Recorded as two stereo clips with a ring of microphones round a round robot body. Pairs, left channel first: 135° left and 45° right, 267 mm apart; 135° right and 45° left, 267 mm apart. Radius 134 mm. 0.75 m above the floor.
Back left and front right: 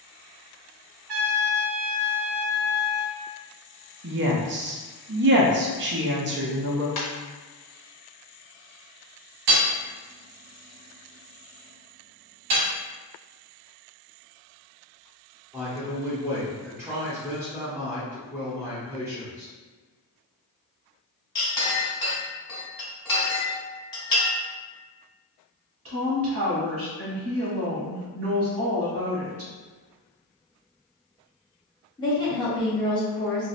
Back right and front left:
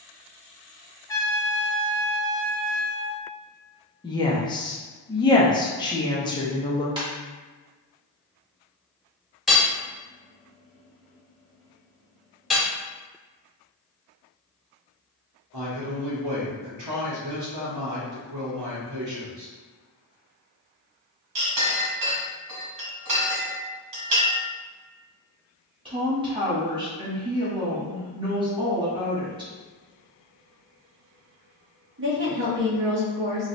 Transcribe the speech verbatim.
"Yes, yes," she answered in a low I could only wait and try as best I might to quell my impatience. Tom Towers, and he alone, knows all about it. They can't help being girls, of course.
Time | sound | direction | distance
1.1 | a trumpet | 55° right | 0.9 m
4.0 | a woman speaking | 70° right | 0.7 m
7.0 | a ringtone | 120° left | 1.2 m
9.5 | hammering | 45° right | 1.2 m
15.5 | a man speaking | 45° left | 1.8 m
21.4 | a clink | 60° left | 1.8 m
25.9 | a woman speaking | 25° right | 1.5 m
32.0 | a woman speaking | 65° left | 1.3 m